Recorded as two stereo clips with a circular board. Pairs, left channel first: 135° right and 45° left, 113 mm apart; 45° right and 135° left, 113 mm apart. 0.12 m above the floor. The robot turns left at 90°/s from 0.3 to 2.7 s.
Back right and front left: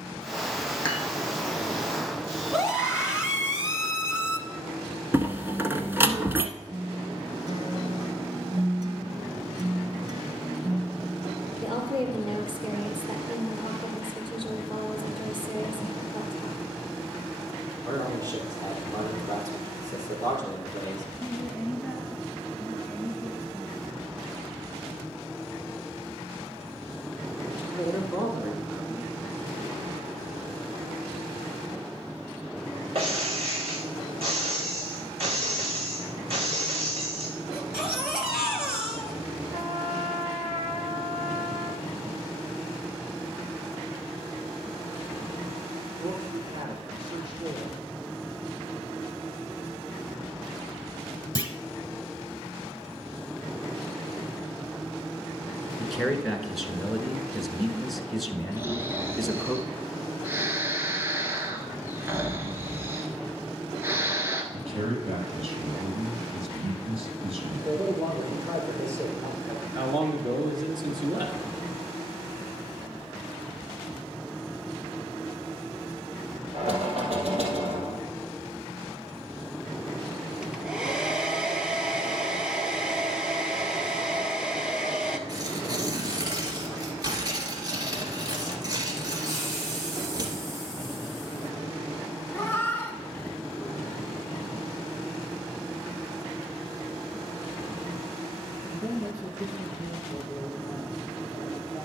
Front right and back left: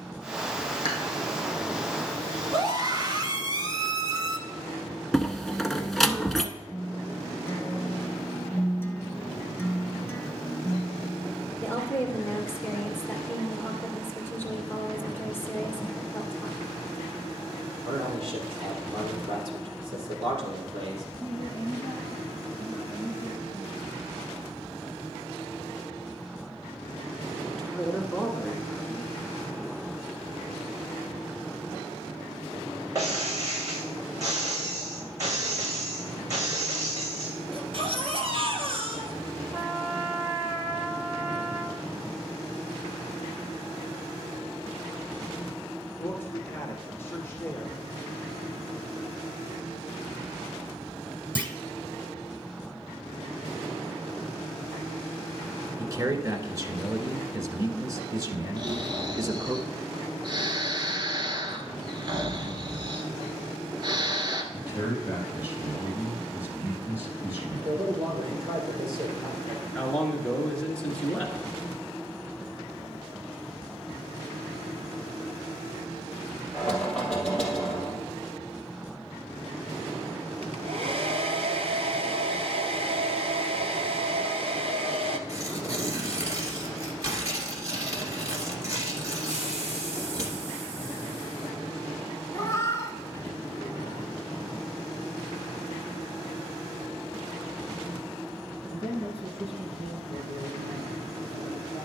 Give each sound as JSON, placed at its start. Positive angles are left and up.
{"t": 0.8, "sound": "dishes clattering", "azimuth_deg": -85, "distance_m": 4.0}
{"t": 2.5, "sound": "a scream", "azimuth_deg": 140, "distance_m": 1.9}
{"t": 5.1, "sound": "a door slam", "azimuth_deg": 40, "distance_m": 0.7}
{"t": 6.7, "sound": "a guitar", "azimuth_deg": 15, "distance_m": 1.2}
{"t": 11.6, "sound": "a woman speaking", "azimuth_deg": 20, "distance_m": 2.0}
{"t": 17.9, "sound": "a man speaking", "azimuth_deg": 95, "distance_m": 2.5}
{"t": 21.2, "sound": "a woman speaking", "azimuth_deg": 125, "distance_m": 1.9}
{"t": 27.4, "sound": "a man speaking", "azimuth_deg": 40, "distance_m": 1.2}
{"t": 33.0, "sound": "breaking glass", "azimuth_deg": 75, "distance_m": 4.5}
{"t": 37.5, "sound": "a baby crying", "azimuth_deg": 130, "distance_m": 1.6}
{"t": 39.5, "sound": "a trumpet", "azimuth_deg": 55, "distance_m": 1.3}
{"t": 46.0, "sound": "a man speaking", "azimuth_deg": 20, "distance_m": 1.6}
{"t": 51.4, "sound": "a clunk", "azimuth_deg": -105, "distance_m": 1.2}
{"t": 55.8, "sound": "a man speaking", "azimuth_deg": 135, "distance_m": 1.1}
{"t": 58.6, "sound": "snoring", "azimuth_deg": 105, "distance_m": 1.1}
{"t": 64.5, "sound": "a man speaking", "azimuth_deg": 65, "distance_m": 4.0}
{"t": 67.7, "sound": "a man speaking", "azimuth_deg": 105, "distance_m": 2.0}
{"t": 69.8, "sound": "a man speaking", "azimuth_deg": 30, "distance_m": 1.9}
{"t": 76.5, "sound": "knocking", "azimuth_deg": 40, "distance_m": 3.0}
{"t": 80.4, "sound": "a hair dryer", "azimuth_deg": 125, "distance_m": 0.8}
{"t": 85.3, "sound": "tearing paper", "azimuth_deg": 85, "distance_m": 2.0}
{"t": 89.3, "sound": "a hiss", "azimuth_deg": 110, "distance_m": 3.5}
{"t": 92.3, "sound": "a cat meowing", "azimuth_deg": -80, "distance_m": 0.5}
{"t": 98.7, "sound": "a man speaking", "azimuth_deg": 115, "distance_m": 3.5}